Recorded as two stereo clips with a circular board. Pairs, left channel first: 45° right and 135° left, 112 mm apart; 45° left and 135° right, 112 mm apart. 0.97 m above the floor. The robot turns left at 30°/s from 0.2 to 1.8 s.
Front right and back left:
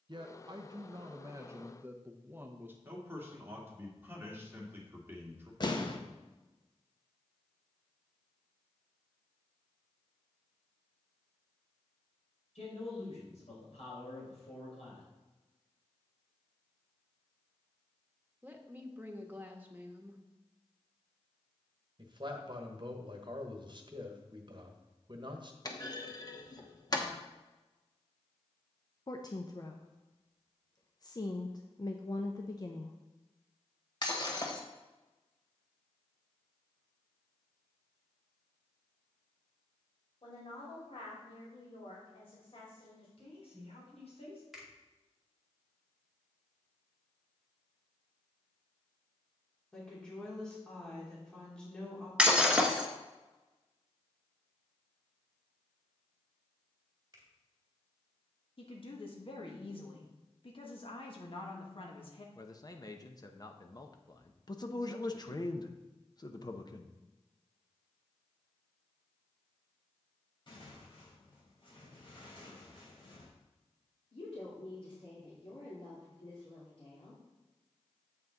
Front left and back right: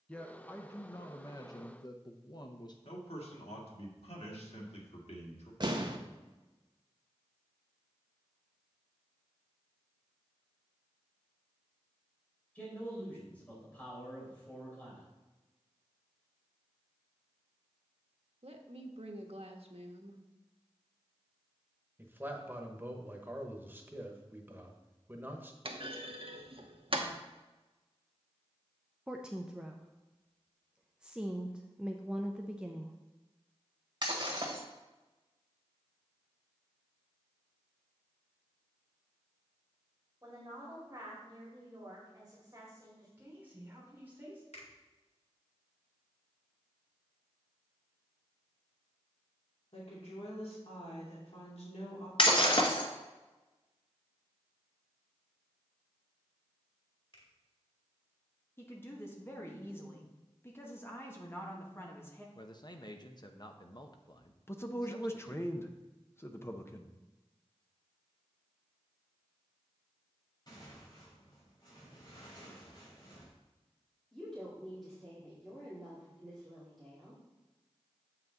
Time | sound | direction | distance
0.1 | a man speaking | 120° left | 0.6 m
2.8 | a man speaking | 65° left | 1.9 m
5.6 | an explosion | 90° right | 0.8 m
12.6 | a man speaking | 30° right | 3.5 m
18.4 | a woman speaking | 150° right | 1.1 m
22.0 | a man speaking | 160° left | 1.1 m
25.6 | a clunk | 100° right | 0.9 m
29.1 | a woman speaking | 60° right | 0.6 m
34.0 | breaking glass | 90° right | 1.5 m
40.2 | a woman speaking | 70° right | 2.5 m
43.2 | a woman speaking | 60° right | 3.5 m
44.5 | a finger snap | 45° left | 2 m
49.7 | a woman speaking | 35° left | 3 m
52.2 | breaking glass | 55° left | 1.4 m
57.1 | a finger snap | 80° left | 2 m
58.6 | a woman speaking | 20° right | 1.5 m
62.4 | a man speaking | 5° left | 0.8 m
64.5 | a man speaking | 10° right | 0.7 m
70.5 | tearing paper | straight ahead | 4 m
74.1 | a woman speaking | 40° right | 2.5 m